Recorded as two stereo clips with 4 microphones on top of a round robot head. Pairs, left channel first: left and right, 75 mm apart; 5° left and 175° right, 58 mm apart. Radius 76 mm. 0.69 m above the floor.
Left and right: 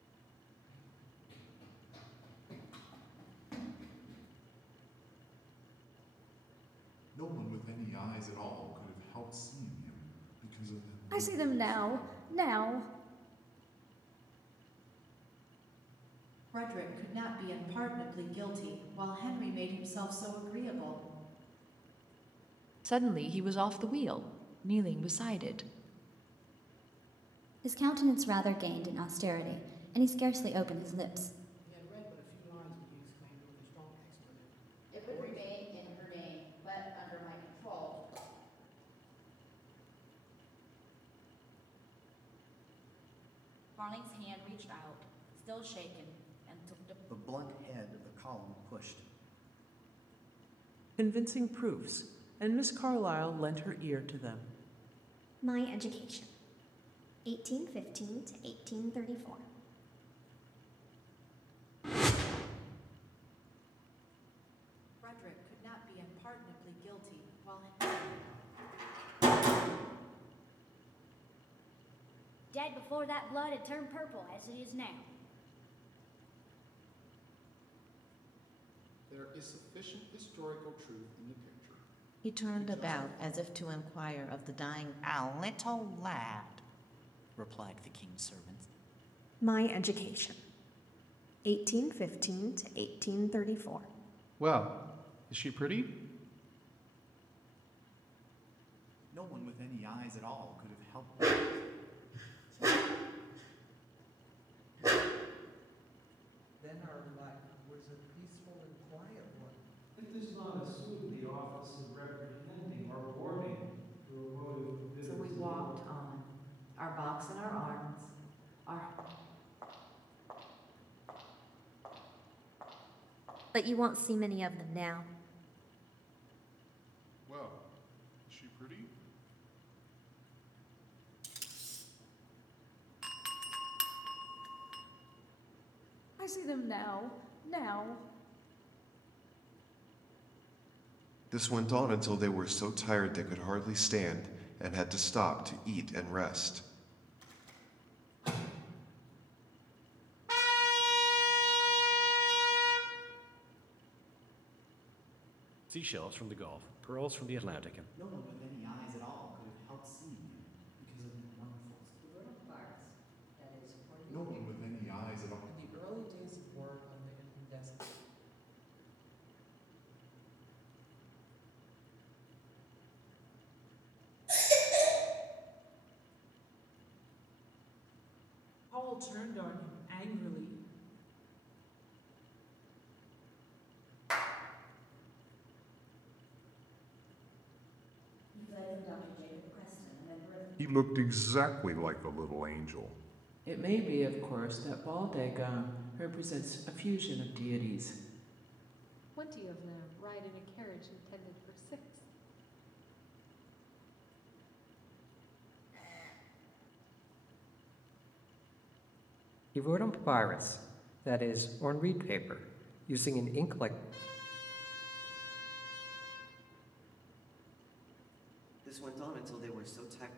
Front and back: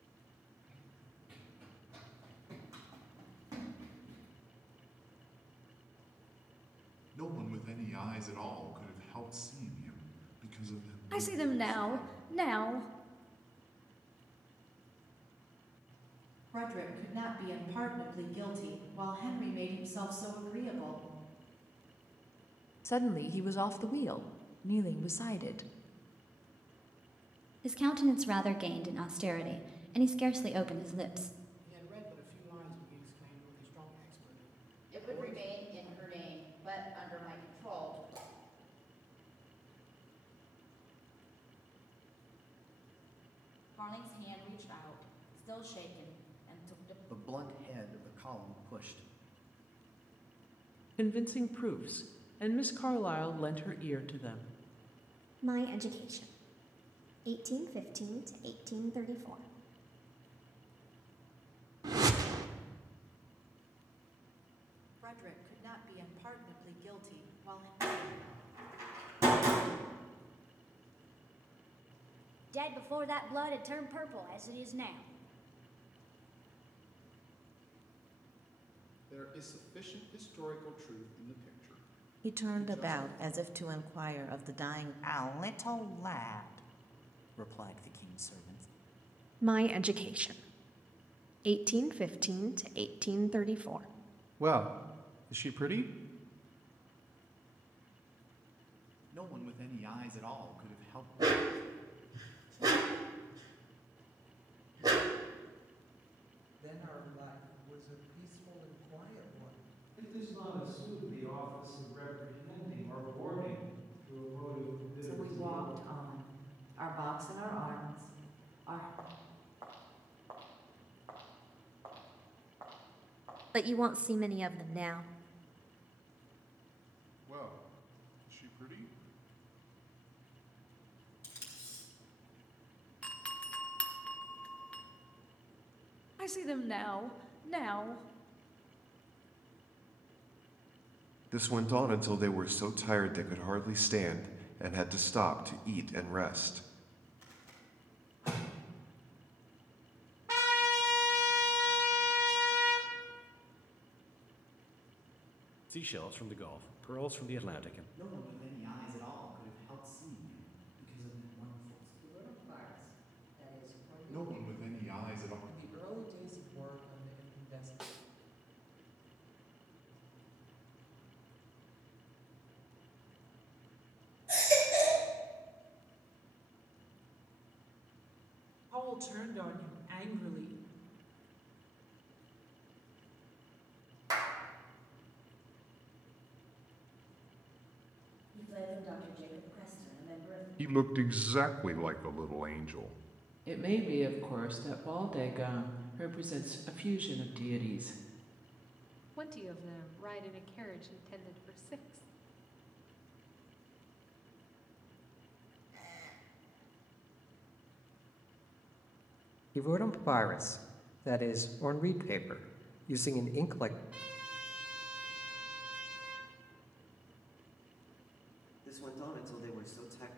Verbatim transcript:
No one with any eyes at all could have helped seeing him because of them. I see them now. Now. Roderick could not be unpardonably guilty while Henry made himself so agreeable. Suddenly he was off the wheel, kneeling beside it. His countenance rather gained in austerity, and he scarcely opened his lips. He had read but a few lines when he was claimed to be a strong expert. It would remain in her name, but under my control. Farling's hand reached out, still shaken, and took the... The blunt head of the column pushed. Convincing proofs, and Miss Carlyle lent her ear to them. My education. eighteen fifteen to eighteen thirty-four. Roderick could not be unpardonably guilty while in... Dead before that blood had turned purple as it is now. There is sufficient historical truth in the picture. He turned about as if to inquire of the dying, "A little lad," replied the king's servant. My education. eighteen fifteen to eighteen thirty-four. Well, is she pretty? No one with any eyes at all could have helped her. Then our life was a peaceful and quiet one. It does not assume the office of reprehending or warning to a motive. So we walked on, our box in our arms, our... But you won't see many of them now. Well, is she pretty? I see them now, now. This went on until they were so tired they could hardly stand and had to stop to eat and rest. Seashells from the Gulf, pearls from the Atlantic, and no one with any eyes at all could have helped seeing him because of that wonderful little parts. That is, no one with any eyes at all. In the early days of work on the incandescent. Paul turned on him angrily. He looked exactly like the little angel. It may be, of course, that Baldagon represents a fusion of deities. Twenty of them ride in a carriage intended for six. He wrote on papyrus, that is, on reed paper, using an ink like... This went on until they were so tired.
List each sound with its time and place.
0.7 s running footsteps: 120° left, 3.5 m; by 4.3 s 170° right, 3 m
7.1 s a man speaking: 115° left, 3.5 m
11.1 s a woman speaking: 80° right, 0.8 m
16.5 s a woman speaking: 120° right, 5 m
22.9 s a woman speaking: 15° right, 0.7 m
27.6 s a woman speaking: 100° right, 0.8 m
31.6 s a man speaking: 145° left, 3.5 m
34.9 s a woman speaking: 145° left, 6 m
38.1 s a pop: 165° right, 4 m
43.8 s a woman speaking: 35° right, 1.8 m
47.1 s a man speaking: 125° right, 1.3 m
51.0 s a woman speaking: 45° right, 0.7 m
55.4 s a woman speaking: straight behind, 0.8 m
61.8 s a whoosh: 175° left, 0.8 m
65.0 s a woman speaking: 150° left, 1.8 m
67.8 s a door slam: 130° right, 3 m
72.5 s a woman speaking: 150° left, 1.1 m
79.1 s a man speaking: 80° right, 2.5 m
82.2 s a woman speaking: 160° left, 0.8 m
85.0 s a man speaking: 10° left, 0.7 m
89.4 s a woman speaking: 125° left, 0.6 m
94.4 s a man speaking: 160° right, 0.6 m
99.1 s a man speaking: 130° right, 1.3 m
101.2 s a dog barking: 145° right, 1.2 m
106.6 s a woman speaking: 160° right, 3.5 m
110.0 s a man speaking: 120° right, 7 m
115.0 s a woman speaking: 165° right, 2.5 m
119.0 s footsteps: 135° right, 2.5 m; by 123.4 s 175° left, 5 m
123.5 s a woman speaking: 140° right, 0.5 m
127.3 s a man speaking: 170° right, 1.5 m
131.2 s tape being pulled: 45° right, 3 m
133.0 s a doorbell: 20° right, 1.1 m
136.2 s a woman speaking: 85° left, 0.9 m
141.3 s a man speaking: 165° right, 0.8 m
147.2 s a rattle: 120° right, 4 m
150.3 s a trumpet: 135° right, 2.5 m
155.7 s a man speaking: 30° right, 0.6 m
157.9 s a man speaking: 125° right, 3 m
162.0 s a man speaking: 160° right, 6 m
164.1 s a man speaking: 150° left, 2.0 m
165.5 s a woman speaking: 125° right, 3 m
167.8 s a snare drum: 105° left, 1.3 m
174.3 s a baby crying: 120° right, 4.5 m
178.7 s a woman speaking: 150° left, 2 m
184.1 s a clap: 175° right, 2 m
188.3 s a woman speaking: 155° left, 5 m
190.6 s a man speaking: 120° right, 0.6 m
193.5 s a woman speaking: 125° right, 1.1 m
199.2 s a woman speaking: 85° left, 1.3 m
205.7 s a squeak: 160° left, 1.4 m
209.6 s a man speaking: 35° left, 0.7 m
213.9 s a trumpet: 125° left, 6 m
218.7 s a man speaking: straight ahead, 1.5 m